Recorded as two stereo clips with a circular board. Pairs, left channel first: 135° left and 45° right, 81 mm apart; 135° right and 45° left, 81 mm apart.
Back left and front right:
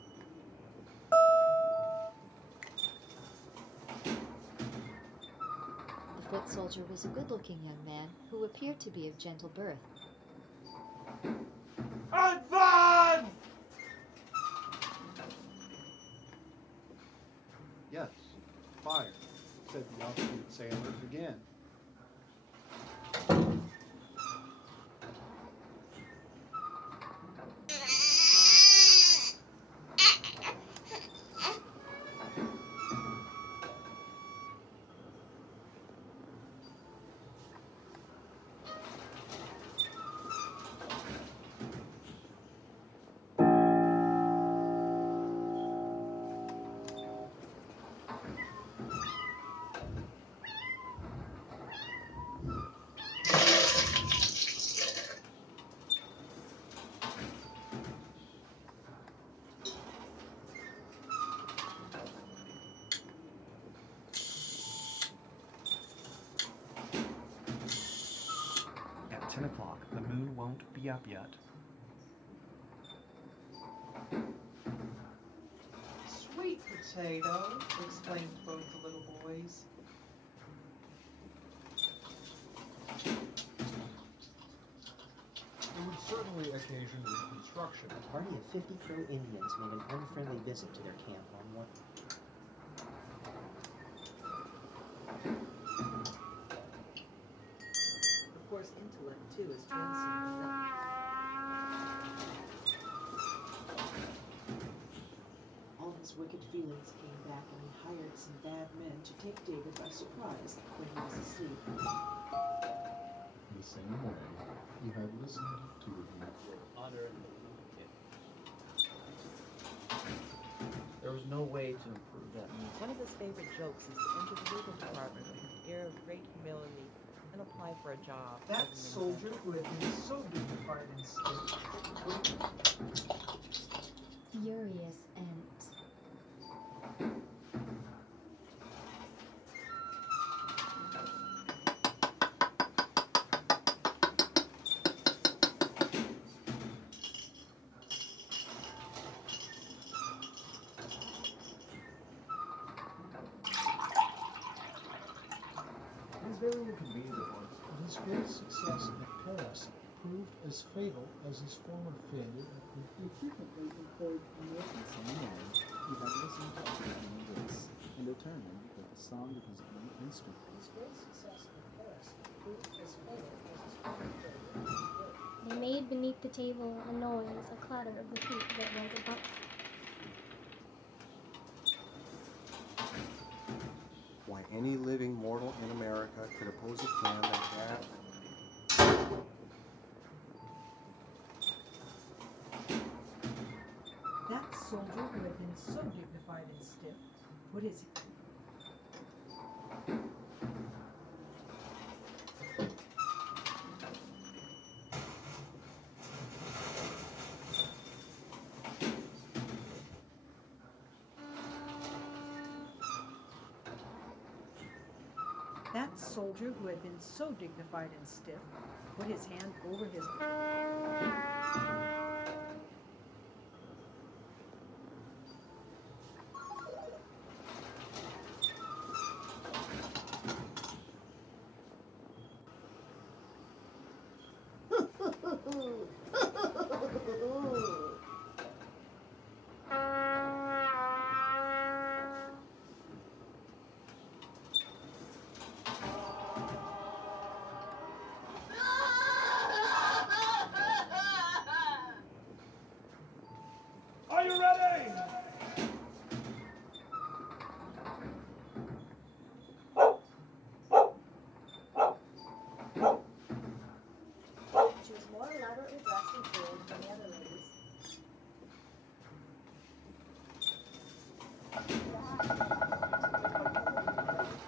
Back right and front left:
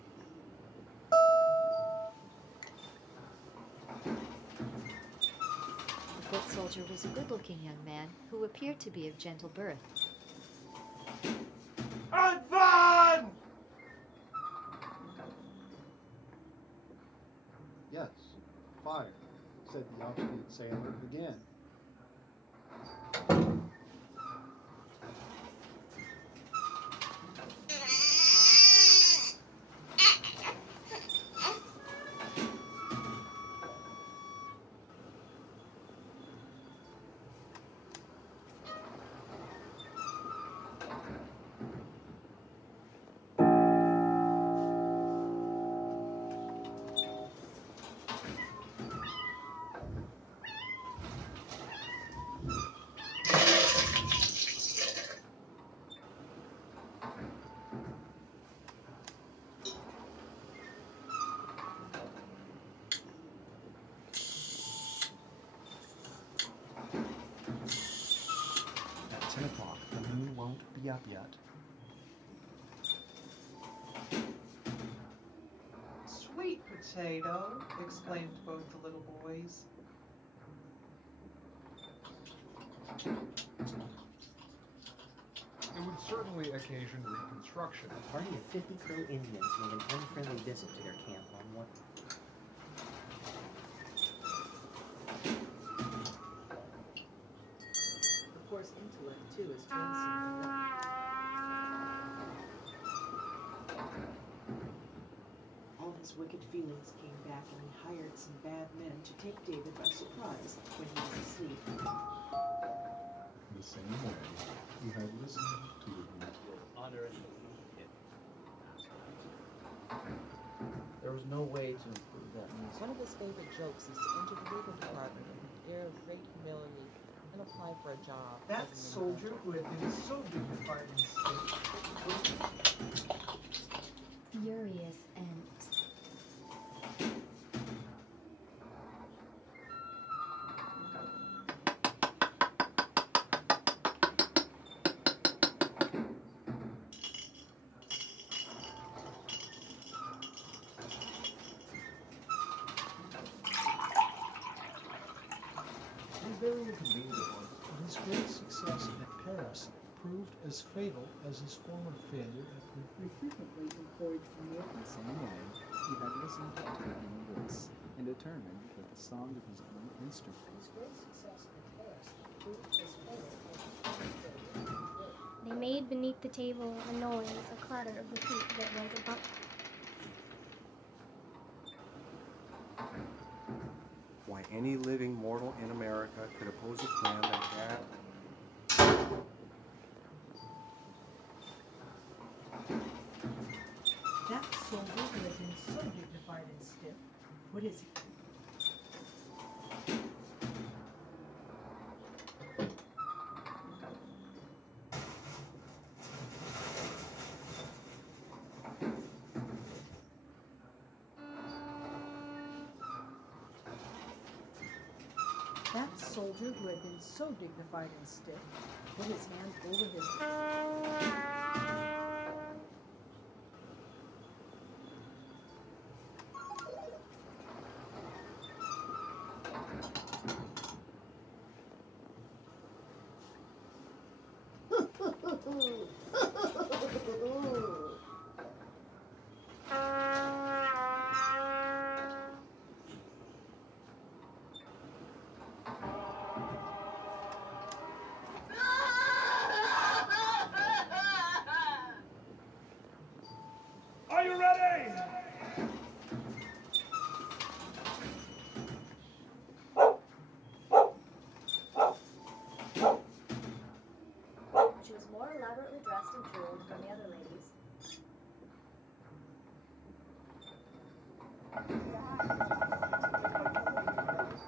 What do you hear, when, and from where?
1.1 s a guitar: 160° right, 1.0 m
2.6 s a finger snap: 120° right, 0.5 m
6.2 s a woman speaking: 35° right, 0.6 m
12.1 s a shout: 65° right, 1.3 m
17.9 s a man speaking: 130° right, 0.8 m
23.1 s a door slam: 85° right, 2.5 m
27.7 s a baby crying: 120° right, 0.9 m
31.8 s a flute: 135° left, 2 m
38.6 s a violin: 65° right, 3 m
43.4 s a piano: 75° right, 2.0 m
48.4 s a cat meowing: 85° right, 3 m
53.2 s a crack: 105° left, 1.6 m
59.6 s a cowbell: 55° right, 1.8 m
62.9 s a camera shutter: 100° left, 1.7 m
69.1 s a man speaking: 25° left, 0.6 m
76.1 s a woman speaking: 75° right, 3 m
82.0 s chewing: 75° right, 2 m
85.7 s a man speaking: 30° right, 0.8 m
88.1 s a man speaking: 75° right, 0.8 m
91.8 s crushing: 90° right, 3 m
96.8 s a bell: 140° right, 0.9 m
98.3 s a man speaking: 170° left, 1.0 m
99.7 s a trumpet: 80° right, 1.1 m
105.8 s a woman speaking: 65° right, 2.5 m
111.8 s a doorbell: 120° left, 1.8 m
113.5 s a man speaking: 135° left, 1.8 m
116.4 s a man speaking: 75° right, 1.8 m
121.0 s a man speaking: 110° right, 1.4 m
122.8 s a woman speaking: 20° left, 0.5 m
128.5 s a woman speaking: 75° right, 2.5 m
131.2 s chewing: 115° left, 0.8 m
134.2 s a woman speaking: 60° right, 1.5 m
139.7 s a flute: 150° left, 1.3 m
141.5 s hammering: 110° left, 0.6 m
146.9 s a clink: 30° right, 0.9 m
153.4 s a splash: 80° right, 1.0 m
156.2 s a man speaking: straight behind, 1.2 m
157.7 s a man speaking: 45° right, 1.1 m
163.0 s a woman speaking: 60° right, 2.5 m
164.7 s a man speaking: 140° left, 0.6 m
170.4 s a man speaking: 70° right, 2.5 m
175.4 s a woman speaking: 125° left, 0.6 m
178.2 s a rattle: 170° right, 0.5 m
184.3 s a man speaking: 105° left, 0.5 m
186.8 s a dropped coin: 65° right, 1.1 m
188.7 s a door slam: 85° right, 2.5 m
194.3 s a woman speaking: 55° right, 1.6 m
197.9 s a sliding door: 70° right, 1.8 m
204.9 s tearing paper: 95° right, 2 m
211.2 s a violin: 140° left, 2.0 m
215.7 s a woman speaking: 145° right, 0.8 m
220.2 s a trumpet: 140° left, 1.1 m
226.3 s a ringtone: 55° right, 2 m
229.8 s a dropped coin: 95° right, 1.9 m
234.7 s laughter: 115° right, 0.9 m
239.7 s a trumpet: 100° left, 1.1 m
245.8 s singing: 80° right, 2 m
248.5 s crying: 70° right, 1.8 m
254.1 s a shout: 55° right, 2.5 m
259.8 s a dog barking: 95° right, 1.6 m
264.8 s a woman speaking: 75° right, 1.5 m
267.8 s cutlery clinking: 145° left, 1.8 m
271.6 s tapping: 95° left, 0.5 m